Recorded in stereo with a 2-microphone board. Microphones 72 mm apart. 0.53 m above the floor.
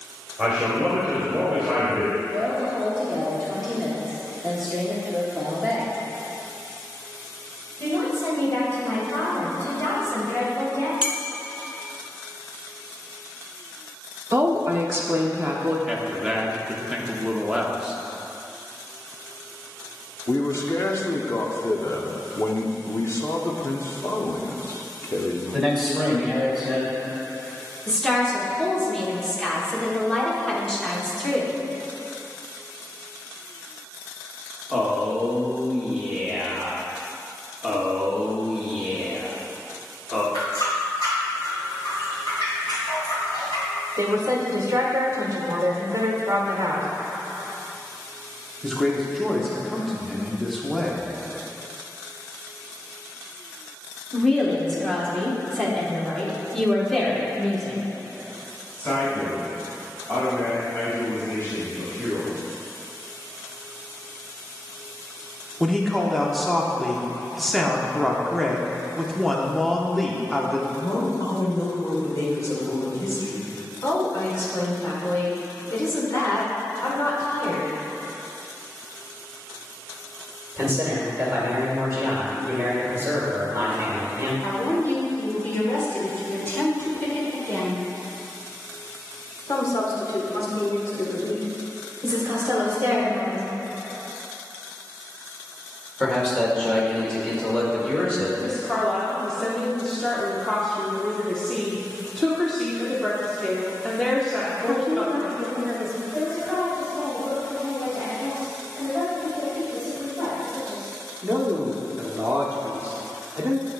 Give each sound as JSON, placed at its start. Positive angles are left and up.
{"t": 0.4, "sound": "a man speaking", "side_deg": -10, "distance_m": 1.8}
{"t": 2.3, "sound": "a woman speaking", "side_deg": 0, "distance_m": 1.2}
{"t": 7.8, "sound": "a woman speaking", "side_deg": 35, "distance_m": 2.0}
{"t": 11.0, "sound": "a clink", "side_deg": -15, "distance_m": 0.9}
{"t": 14.3, "sound": "a woman speaking", "side_deg": -30, "distance_m": 0.8}
{"t": 15.9, "sound": "a man speaking", "side_deg": -15, "distance_m": 0.7}
{"t": 20.3, "sound": "a man speaking", "side_deg": 40, "distance_m": 0.7}
{"t": 25.5, "sound": "a man speaking", "side_deg": -5, "distance_m": 2.0}
{"t": 27.9, "sound": "a woman speaking", "side_deg": 10, "distance_m": 1.2}
{"t": 34.7, "sound": "a man speaking", "side_deg": 0, "distance_m": 1.2}
{"t": 40.4, "sound": "a running tap", "side_deg": 65, "distance_m": 2.5}
{"t": 44.0, "sound": "a woman speaking", "side_deg": -50, "distance_m": 1.2}
{"t": 48.6, "sound": "a man speaking", "side_deg": 0, "distance_m": 0.9}
{"t": 54.1, "sound": "a woman speaking", "side_deg": 5, "distance_m": 1.3}
{"t": 58.8, "sound": "a man speaking", "side_deg": 25, "distance_m": 2.5}
{"t": 65.6, "sound": "a man speaking", "side_deg": 5, "distance_m": 0.7}
{"t": 70.8, "sound": "a woman speaking", "side_deg": 45, "distance_m": 1.9}
{"t": 73.8, "sound": "a woman speaking", "side_deg": 45, "distance_m": 1.8}
{"t": 80.6, "sound": "a man speaking", "side_deg": -30, "distance_m": 2.0}
{"t": 84.4, "sound": "a woman speaking", "side_deg": 30, "distance_m": 1.4}
{"t": 89.5, "sound": "a woman speaking", "side_deg": 50, "distance_m": 1.3}
{"t": 92.0, "sound": "a woman speaking", "side_deg": -35, "distance_m": 1.8}
{"t": 96.0, "sound": "a man speaking", "side_deg": 10, "distance_m": 1.7}
{"t": 98.4, "sound": "a woman speaking", "side_deg": 10, "distance_m": 0.8}
{"t": 104.7, "sound": "a woman speaking", "side_deg": 0, "distance_m": 0.6}
{"t": 106.1, "sound": "a woman speaking", "side_deg": 30, "distance_m": 2.5}
{"t": 111.2, "sound": "a man speaking", "side_deg": -30, "distance_m": 1.3}